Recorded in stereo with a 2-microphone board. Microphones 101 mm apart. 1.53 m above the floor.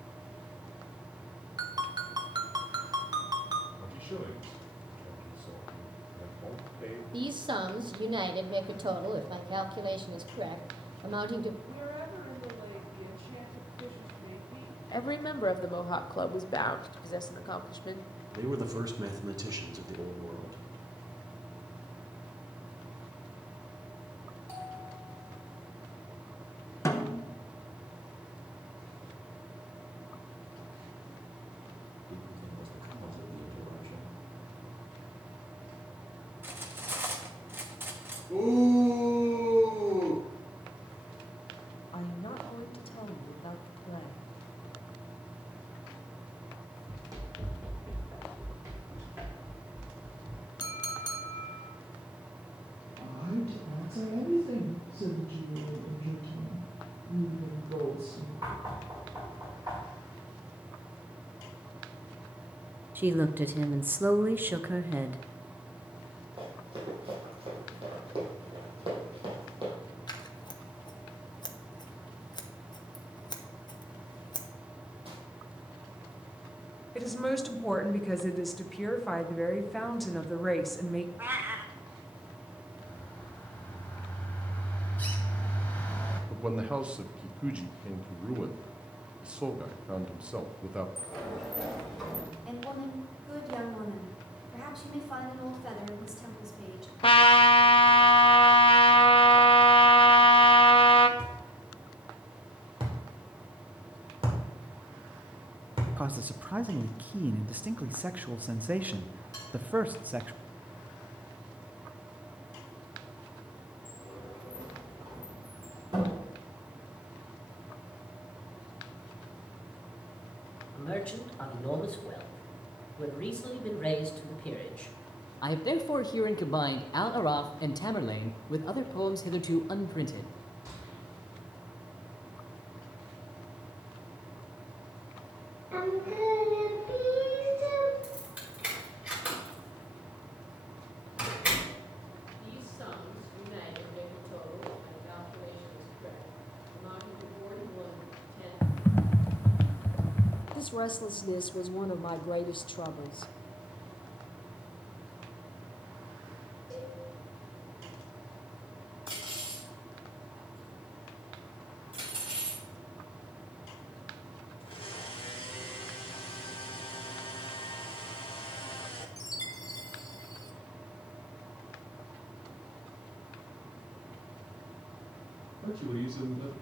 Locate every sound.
1.6 s a ringtone: 40° right (ahead or behind), 0.9 m
3.8 s a man speaking: 15° right (ahead or behind), 3 m
7.1 s a woman speaking: 50° right (ahead or behind), 0.9 m
11.6 s a woman speaking: 60° right (ahead or behind), 2 m
14.9 s a woman speaking: 45° left (ahead or behind), 0.6 m
18.3 s a man speaking: 35° right (ahead or behind), 1.2 m
24.5 s a bell: 30° right (ahead or behind), 5.5 m
26.9 s a snare drum: 30° left (ahead or behind), 0.9 m
32.1 s a man speaking: 65° right (ahead or behind), 2.5 m
36.4 s cutlery clinking: 20° right (ahead or behind), 1.2 m
38.3 s a shout: 25° right (ahead or behind), 3 m
41.9 s a woman speaking: 65° left (ahead or behind), 1.0 m
46.9 s running footsteps: 40° right (ahead or behind), 3.5 m; by 50.5 s 25° right (ahead or behind), 5 m
50.6 s a clink: 45° left (ahead or behind), 1.2 m
53.0 s a woman speaking: 85° right, 2.5 m
58.4 s knocking: 45° right (ahead or behind), 5 m
63.0 s a woman speaking: 20° right (ahead or behind), 0.6 m
66.4 s running footsteps: 65° right (ahead or behind), 4 m
70.1 s scissors: 45° left (ahead or behind), 1.0 m
75.0 s footsteps: 65° right (ahead or behind), 4 m
77.0 s a woman speaking: centre (ahead or behind), 1.0 m
81.2 s a cat meowing: 20° right (ahead or behind), 0.8 m
82.8 s a bird: 20° left (ahead or behind), 1.4 m
86.3 s a man speaking: 10° right (ahead or behind), 0.9 m
91.0 s a sliding door: centre (ahead or behind), 2.5 m
92.5 s a woman speaking: 5° right (ahead or behind), 3.5 m
97.0 s a trumpet: 65° left (ahead or behind), 0.7 m
101.2 s a thud: 65° right (ahead or behind), 2.5 m
106.0 s a man speaking: 15° right (ahead or behind), 0.6 m
109.3 s dishes clattering: 35° left (ahead or behind), 2.5 m
113.8 s a sliding door: 45° right (ahead or behind), 3.5 m
120.8 s a man speaking: 10° left (ahead or behind), 1.7 m
125.4 s a man speaking: 40° left (ahead or behind), 0.6 m
130.7 s a gunshot: 35° right (ahead or behind), 5 m
135.7 s singing: 25° right (ahead or behind), 1.9 m
138.0 s keys jangling: 15° right (ahead or behind), 4.5 m
142.4 s a woman speaking: 20° right (ahead or behind), 3.5 m
148.6 s typing on a keyboard: 20° left (ahead or behind), 0.5 m
150.6 s a woman speaking: 55° left (ahead or behind), 0.5 m
156.7 s a cowbell: 45° right (ahead or behind), 5.5 m
159.1 s cutlery clinking: 65° right (ahead or behind), 5.5 m
164.6 s a blender: 65° left (ahead or behind), 1.1 m
169.2 s a chime: 35° left (ahead or behind), 0.7 m
175.6 s a man speaking: 80° right, 3.5 m